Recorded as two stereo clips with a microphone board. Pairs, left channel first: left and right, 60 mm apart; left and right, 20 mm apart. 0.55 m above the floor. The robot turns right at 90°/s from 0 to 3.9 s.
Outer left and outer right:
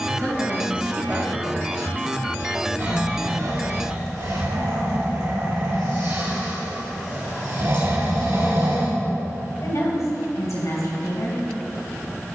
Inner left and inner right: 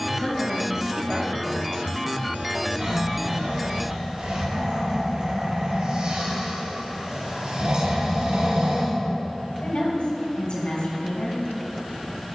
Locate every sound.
0.2 s a woman speaking: 5° right (ahead or behind), 1.0 m; by 1.7 s 20° right (ahead or behind), 1.0 m
2.8 s snoring: 170° right, 3 m; by 8.9 s 70° right, 3 m
9.6 s a woman speaking: 70° left (ahead or behind), 3 m